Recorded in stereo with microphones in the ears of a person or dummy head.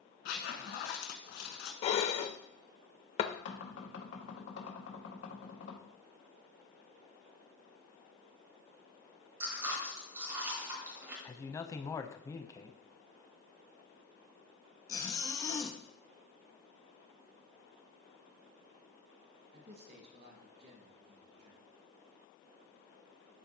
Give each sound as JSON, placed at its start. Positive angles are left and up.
{"t": 0.2, "sound": "a zipper", "side_deg": 60, "distance_m": 1.3}
{"t": 1.8, "sound": "dishes clattering", "side_deg": 40, "distance_m": 0.6}
{"t": 3.5, "sound": "knocking", "side_deg": 75, "distance_m": 1.5}
{"t": 9.4, "sound": "chewing", "side_deg": -15, "distance_m": 2.5}
{"t": 11.2, "sound": "a man speaking", "side_deg": 15, "distance_m": 0.6}
{"t": 14.9, "sound": "a zipper", "side_deg": 25, "distance_m": 1.1}
{"t": 19.5, "sound": "a man speaking", "side_deg": -50, "distance_m": 1.3}